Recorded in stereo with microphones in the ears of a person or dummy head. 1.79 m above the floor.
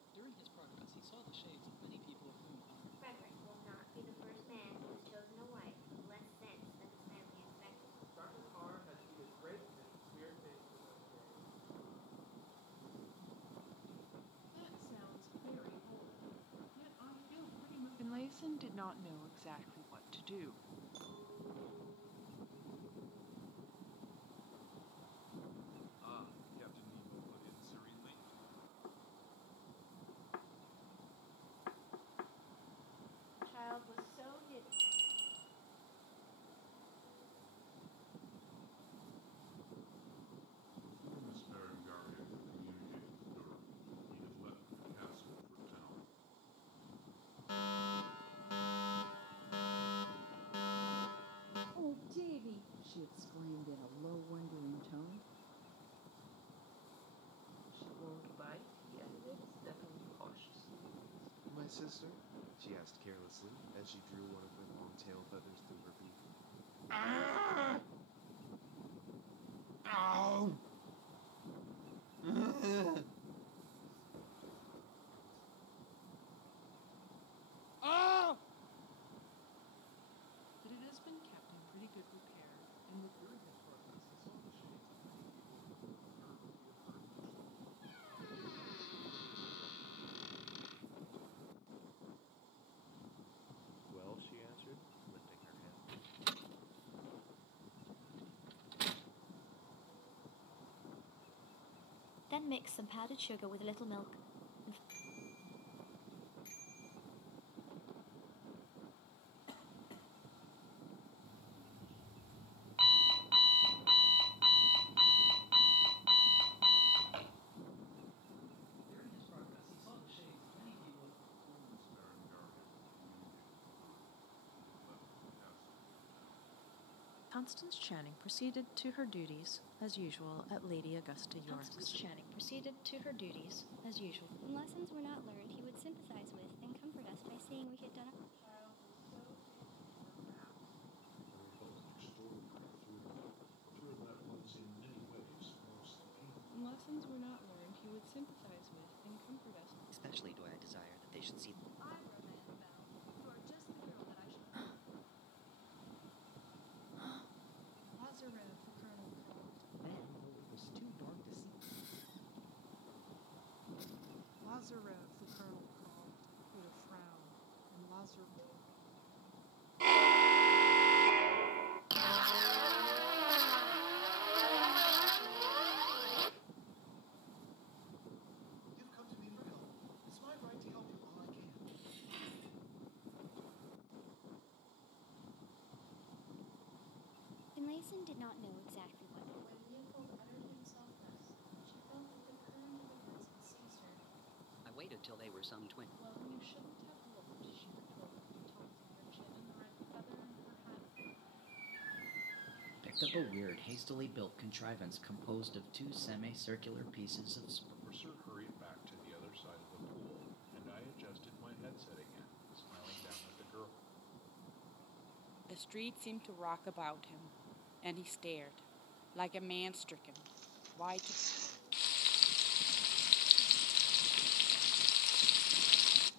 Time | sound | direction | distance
0.1 | a man speaking | 35° left (ahead or behind) | 2.5 m
3.0 | a woman speaking | 10° right (ahead or behind) | 8.5 m
8.2 | a woman speaking | 10° right (ahead or behind) | 5.5 m
14.5 | a woman speaking | 70° left (ahead or behind) | 4.5 m
18.0 | a woman speaking | 5° right (ahead or behind) | 1.0 m
20.9 | a clink | 75° right (ahead or behind) | 4.5 m
26.0 | a man speaking | 60° left (ahead or behind) | 1.8 m
28.8 | knocking | 55° left (ahead or behind) | 0.6 m
33.4 | a woman speaking | 10° left (ahead or behind) | 3.5 m
34.7 | a bell | 20° right (ahead or behind) | 2 m
40.8 | a man speaking | 90° right | 6.5 m
47.5 | a fire alarm | 80° left | 4 m
51.8 | a woman speaking | 70° right (ahead or behind) | 1.1 m
57.7 | a woman speaking | 15° right (ahead or behind) | 4 m
61.5 | a man speaking | 75° right (ahead or behind) | 0.9 m
66.9 | a shout | 65° right (ahead or behind) | 0.5 m
73.8 | writing | 50° right (ahead or behind) | 10 m
77.8 | a scream | 55° left (ahead or behind) | 0.7 m
80.6 | a woman speaking | 75° left (ahead or behind) | 1.9 m
83.2 | a man speaking | 65° right (ahead or behind) | 1.9 m
87.8 | a squeak | 75° left (ahead or behind) | 7 m
93.9 | a man speaking | 10° left (ahead or behind) | 0.6 m
95.9 | a door slam | 55° right (ahead or behind) | 1.4 m
102.3 | a woman speaking | 30° left (ahead or behind) | 0.7 m
104.9 | a bicycle bell | 20° left (ahead or behind) | 8 m
109.5 | a cough | 25° left (ahead or behind) | 2.5 m
111.2 | an alarm clock | 30° right (ahead or behind) | 8 m
118.9 | a man speaking | 5° left (ahead or behind) | 9.5 m
121.3 | a man speaking | 85° right | 3.5 m
127.3 | a woman speaking | 55° left (ahead or behind) | 0.5 m
131.5 | a woman speaking | 45° left (ahead or behind) | 1.9 m
134.4 | a woman speaking | 35° right (ahead or behind) | 0.7 m
138.2 | a woman speaking | 5° left (ahead or behind) | 8.5 m
141.3 | a man speaking | 35° left (ahead or behind) | 7.5 m
146.4 | a woman speaking | 35° left (ahead or behind) | 1.1 m
149.9 | a man speaking | 50° right (ahead or behind) | 1.0 m
151.7 | a woman speaking | 80° left | 3.5 m
154.5 | a gasp | 20° right (ahead or behind) | 3 m
157.9 | a woman speaking | 50° right (ahead or behind) | 4 m
159.8 | a man speaking | 65° left (ahead or behind) | 1.3 m
161.6 | a hiss | 80° left | 7 m
164.4 | a woman speaking | 55° right (ahead or behind) | 0.7 m
168.4 | a cowbell | 65° right (ahead or behind) | 8 m
169.8 | a car horn | 45° right (ahead or behind) | 2 m
171.9 | a zipper | 20° right (ahead or behind) | 1.4 m
178.8 | a man speaking | 85° right | 8 m
181.7 | dishes clattering | 35° right (ahead or behind) | 1.7 m
187.6 | a woman speaking | 45° left (ahead or behind) | 0.8 m
189.3 | a woman speaking | 60° right (ahead or behind) | 10 m
194.7 | a man speaking | 5° left (ahead or behind) | 1.0 m
196.0 | a woman speaking | 25° right (ahead or behind) | 2 m
201.0 | a bird | 35° right (ahead or behind) | 6.5 m
202.8 | a man speaking | 60° right (ahead or behind) | 1.3 m
207.8 | a man speaking | 10° right (ahead or behind) | 3 m
212.7 | a sneeze | 50° right (ahead or behind) | 4 m
215.5 | a woman speaking | 5° left (ahead or behind) | 0.6 m
220.2 | tearing paper | 45° right (ahead or behind) | 1.3 m
221.7 | frying | 55° left (ahead or behind) | 0.8 m